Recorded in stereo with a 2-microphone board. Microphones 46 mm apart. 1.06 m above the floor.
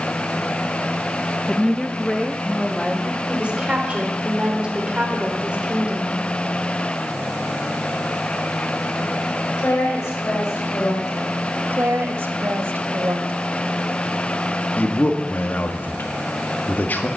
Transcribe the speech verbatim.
But neither great nor lively, he was captured and led into the capital of his kingdom. Claire Express Hill, Claire Express Hill. He broke my out with a truck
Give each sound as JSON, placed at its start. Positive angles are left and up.
{"t": 1.5, "sound": "a woman speaking", "side_deg": 10, "distance_m": 0.7}
{"t": 3.3, "sound": "a woman speaking", "side_deg": -25, "distance_m": 3.0}
{"t": 9.6, "sound": "a woman speaking", "side_deg": 60, "distance_m": 5.0}
{"t": 11.7, "sound": "a woman speaking", "side_deg": -45, "distance_m": 1.3}
{"t": 14.8, "sound": "a man speaking", "side_deg": 40, "distance_m": 1.4}